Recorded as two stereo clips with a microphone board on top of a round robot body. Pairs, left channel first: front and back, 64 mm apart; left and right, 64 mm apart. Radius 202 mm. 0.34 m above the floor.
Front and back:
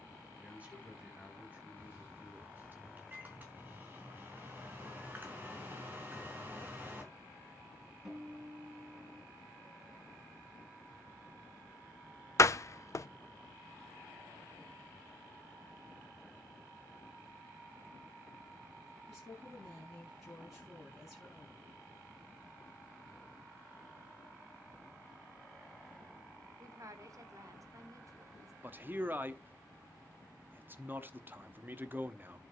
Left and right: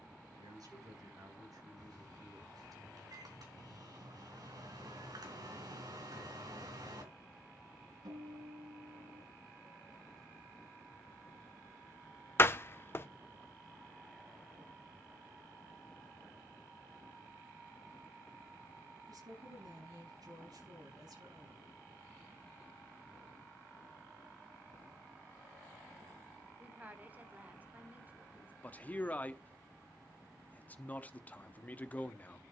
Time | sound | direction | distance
0.3 | a man speaking | 105° right | 5.5 m
1.8 | a microwave | 110° right | 4.5 m
8.1 | a guitar | 100° right | 4.5 m
12.4 | a door slam | 40° left | 1.0 m
19.1 | a woman speaking | 90° right | 7 m
26.6 | a woman speaking | 150° right | 2.5 m
28.6 | a man speaking | 140° left | 1.3 m